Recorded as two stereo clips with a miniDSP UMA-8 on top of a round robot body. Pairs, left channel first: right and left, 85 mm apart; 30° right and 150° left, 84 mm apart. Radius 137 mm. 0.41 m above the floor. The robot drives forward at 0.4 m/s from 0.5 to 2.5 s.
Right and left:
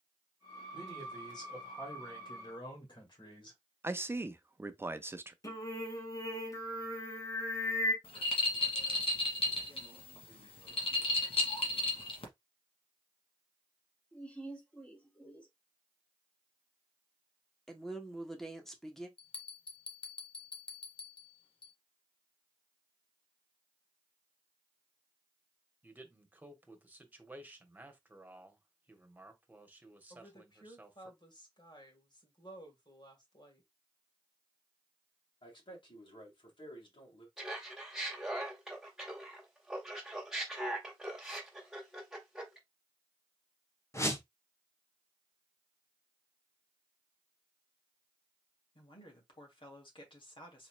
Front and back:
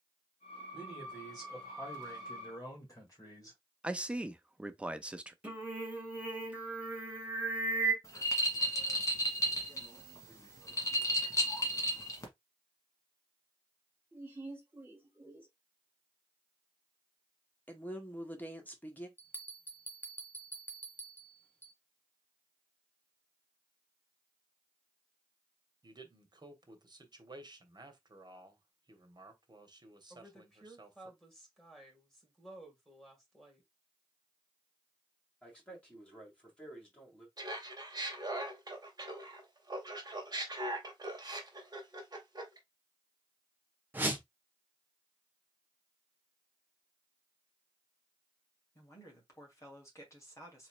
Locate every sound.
0.7 s a man speaking: 60° right, 3 m; by 3.6 s 75° right, 2.5 m
3.8 s a man speaking: 90° left, 0.8 m
5.4 s singing: 135° right, 1.8 m
8.0 s a rattle: 85° right, 1.2 m
14.1 s a woman speaking: 160° right, 1.7 m
17.7 s a woman speaking: 10° right, 1.4 m
19.2 s a bell: 100° right, 1.2 m
25.8 s a man speaking: 155° left, 1.5 m
30.1 s a woman speaking: 115° right, 3 m
35.4 s a man speaking: 105° right, 2.5 m
37.4 s laughter: 170° left, 1.9 m
43.9 s a whoosh: 145° right, 1.1 m
48.8 s a woman speaking: 85° right, 2.5 m